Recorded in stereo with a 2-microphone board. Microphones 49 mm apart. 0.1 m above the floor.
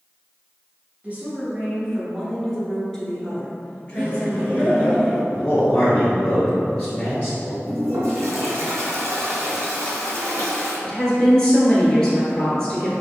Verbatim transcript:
Disorder reigned from one end of the room to the other, transcending everything. The whole army in the boat was fast. It has been so many years in our province to get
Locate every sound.
1.0 s a woman speaking: 30° right (ahead or behind), 1.2 m; by 4.9 s 35° left (ahead or behind), 1.8 m
3.9 s laughter: 25° right (ahead or behind), 1.2 m
5.3 s a man speaking: 20° left (ahead or behind), 1.7 m
7.7 s a toilet flushing: 80° right, 1.4 m
10.8 s a woman speaking: 15° left (ahead or behind), 1.3 m